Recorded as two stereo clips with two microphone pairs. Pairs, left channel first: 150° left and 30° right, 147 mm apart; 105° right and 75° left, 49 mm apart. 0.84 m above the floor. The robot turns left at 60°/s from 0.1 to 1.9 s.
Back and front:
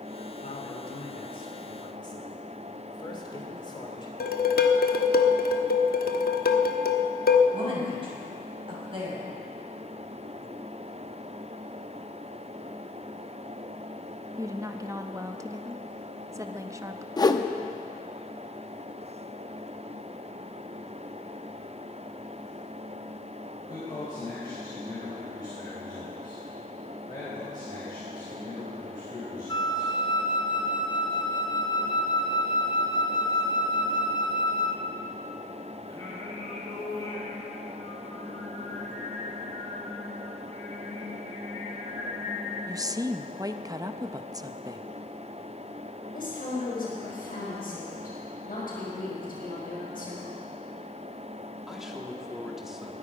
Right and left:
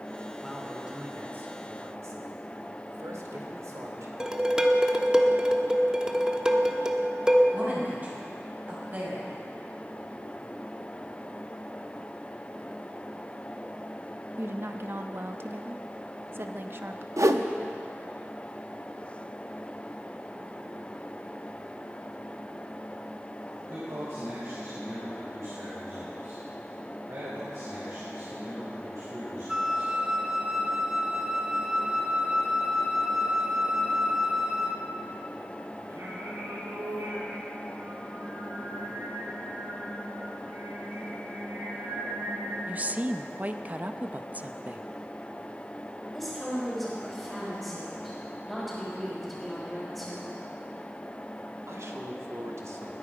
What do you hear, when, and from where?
0.4 s a man speaking: straight behind, 2 m; by 4.1 s 90° left, 2 m
4.2 s dishes clattering: 155° left, 0.9 m
7.5 s a woman speaking: 20° left, 4.5 m
14.4 s a woman speaking: 40° left, 0.7 m
17.2 s a whoosh: 85° left, 0.7 m
23.7 s a man speaking: 85° left, 4 m
29.5 s a flute: 150° left, 0.9 m
35.9 s singing: 80° left, 6.5 m
42.7 s a woman speaking: 25° left, 0.5 m
46.1 s a woman speaking: 175° left, 4.5 m
51.7 s a man speaking: 55° left, 1.7 m